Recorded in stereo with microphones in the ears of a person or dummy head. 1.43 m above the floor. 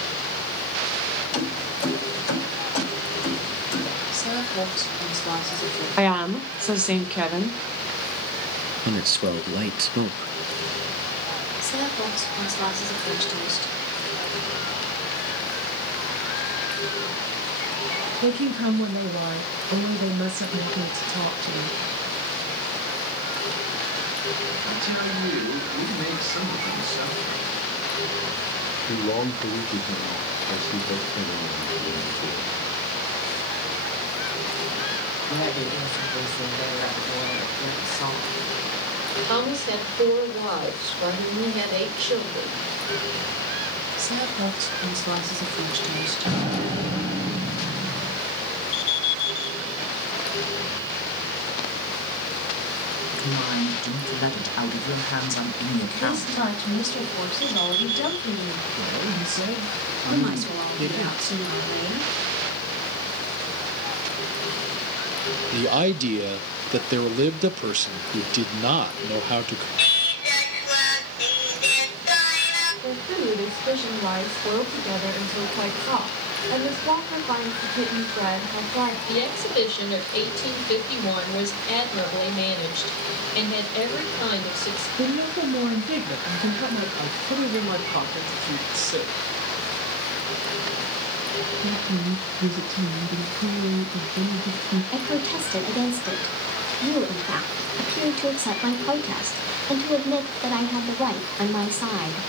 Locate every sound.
1.3 s keys jangling: 50° left (ahead or behind), 5 m; by 4.0 s 25° left (ahead or behind), 3 m
4.1 s a woman speaking: 30° left (ahead or behind), 3.5 m
6.0 s a woman speaking: 5° right (ahead or behind), 1.3 m
8.8 s a man speaking: 55° right (ahead or behind), 0.6 m
11.6 s a woman speaking: 40° left (ahead or behind), 4.5 m
18.2 s a woman speaking: 75° right (ahead or behind), 1.0 m
24.7 s a woman speaking: 75° right (ahead or behind), 3 m
28.9 s a man speaking: 35° left (ahead or behind), 0.7 m
35.3 s a woman speaking: 20° left (ahead or behind), 5.5 m
39.2 s a woman speaking: 80° right, 3.5 m
44.0 s a woman speaking: 75° right (ahead or behind), 1.8 m
46.2 s an explosion: 35° right (ahead or behind), 3.5 m
53.1 s a woman speaking: 75° left (ahead or behind), 1.3 m
55.9 s a woman speaking: 45° left (ahead or behind), 4 m
58.8 s a man speaking: 70° right (ahead or behind), 1.2 m
60.1 s a woman speaking: 75° right (ahead or behind), 2 m
65.5 s a man speaking: 45° right (ahead or behind), 0.5 m
69.8 s singing: 70° left (ahead or behind), 0.8 m
72.8 s a woman speaking: 40° right (ahead or behind), 2.0 m
79.1 s a woman speaking: 55° left (ahead or behind), 5 m
85.0 s a woman speaking: 50° right (ahead or behind), 1.4 m
87.0 s a man speaking: 65° right (ahead or behind), 1.2 m
91.6 s a woman speaking: 75° right (ahead or behind), 0.9 m
94.9 s a woman speaking: 10° right (ahead or behind), 2 m